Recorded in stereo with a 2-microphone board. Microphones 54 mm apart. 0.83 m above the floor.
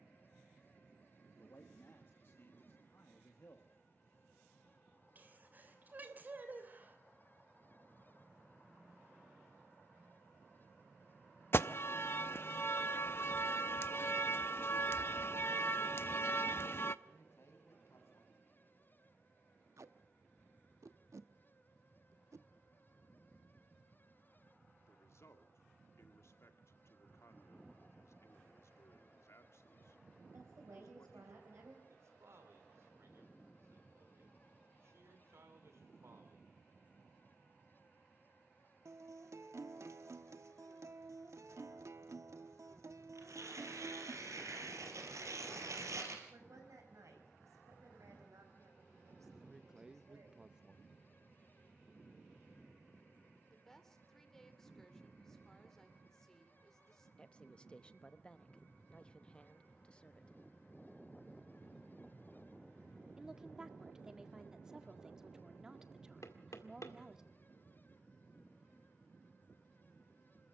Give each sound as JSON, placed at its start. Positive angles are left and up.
{"t": 1.4, "sound": "a man speaking", "side_deg": 45, "distance_m": 1.5}
{"t": 5.2, "sound": "a sneeze", "side_deg": -35, "distance_m": 3.0}
{"t": 11.5, "sound": "an alarm", "side_deg": 50, "distance_m": 0.6}
{"t": 17.1, "sound": "a man speaking", "side_deg": 70, "distance_m": 5.0}
{"t": 19.8, "sound": "tape being pulled", "side_deg": -70, "distance_m": 0.7}
{"t": 24.9, "sound": "a man speaking", "side_deg": 60, "distance_m": 2.0}
{"t": 30.3, "sound": "a woman speaking", "side_deg": -60, "distance_m": 4.0}
{"t": 31.9, "sound": "a man speaking", "side_deg": -60, "distance_m": 2.5}
{"t": 38.9, "sound": "a guitar", "side_deg": -70, "distance_m": 1.1}
{"t": 43.1, "sound": "tearing paper", "side_deg": -75, "distance_m": 3.0}
{"t": 46.3, "sound": "a woman speaking", "side_deg": -80, "distance_m": 6.0}
{"t": 49.4, "sound": "a man speaking", "side_deg": -15, "distance_m": 0.7}
{"t": 53.5, "sound": "a woman speaking", "side_deg": 10, "distance_m": 2.5}
{"t": 57.2, "sound": "a woman speaking", "side_deg": 20, "distance_m": 0.9}
{"t": 63.2, "sound": "a woman speaking", "side_deg": -15, "distance_m": 1.7}
{"t": 66.2, "sound": "knocking", "side_deg": 75, "distance_m": 1.8}